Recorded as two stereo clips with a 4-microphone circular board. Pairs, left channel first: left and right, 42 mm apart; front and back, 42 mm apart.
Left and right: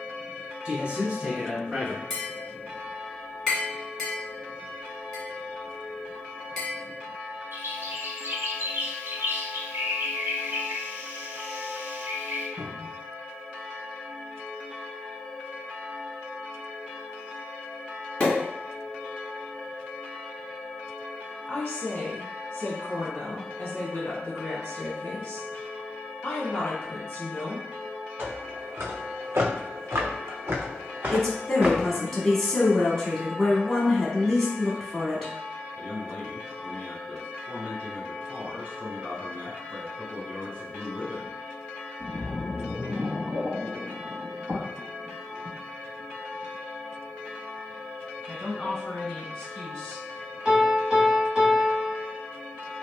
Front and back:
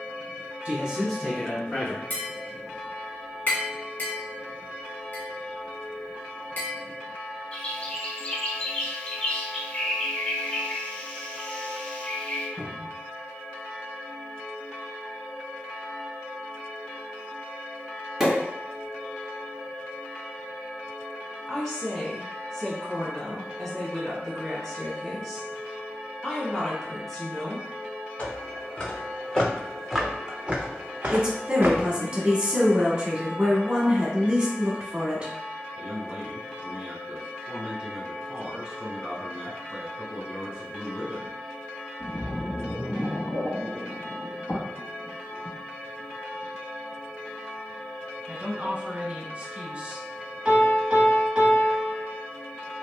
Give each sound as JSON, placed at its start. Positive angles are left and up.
{"t": 0.7, "sound": "a man speaking", "azimuth_deg": -140, "distance_m": 1.5}
{"t": 2.1, "sound": "tapping", "azimuth_deg": 15, "distance_m": 1.6}
{"t": 7.5, "sound": "a bird", "azimuth_deg": -55, "distance_m": 0.9}
{"t": 12.6, "sound": "a cupboard door", "azimuth_deg": -55, "distance_m": 1.5}
{"t": 18.2, "sound": "a pop", "azimuth_deg": 105, "distance_m": 1.4}
{"t": 21.5, "sound": "a woman speaking", "azimuth_deg": 75, "distance_m": 1.2}
{"t": 28.2, "sound": "footsteps", "azimuth_deg": -40, "distance_m": 1.2}
{"t": 31.1, "sound": "a woman speaking", "azimuth_deg": 160, "distance_m": 1.2}
{"t": 35.8, "sound": "a man speaking", "azimuth_deg": 125, "distance_m": 1.8}
{"t": 42.0, "sound": "a splash", "azimuth_deg": -50, "distance_m": 1.3}
{"t": 48.3, "sound": "a woman speaking", "azimuth_deg": 155, "distance_m": 1.9}
{"t": 50.5, "sound": "a piano", "azimuth_deg": -135, "distance_m": 1.2}